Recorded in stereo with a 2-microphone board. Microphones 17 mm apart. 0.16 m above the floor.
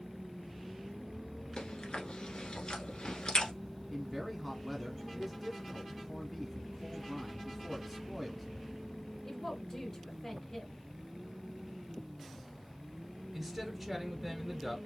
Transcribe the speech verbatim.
In very hot weather, it is difficult to corn beef in cold brine before it spoils. It won't do to offend him. Instead of chatting with them in the duck,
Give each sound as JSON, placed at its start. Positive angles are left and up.
{"t": 1.6, "sound": "chewing", "side_deg": 55, "distance_m": 1.3}
{"t": 3.9, "sound": "a man speaking", "side_deg": 5, "distance_m": 1.2}
{"t": 9.2, "sound": "a woman speaking", "side_deg": 30, "distance_m": 2.0}
{"t": 13.3, "sound": "a man speaking", "side_deg": 0, "distance_m": 1.2}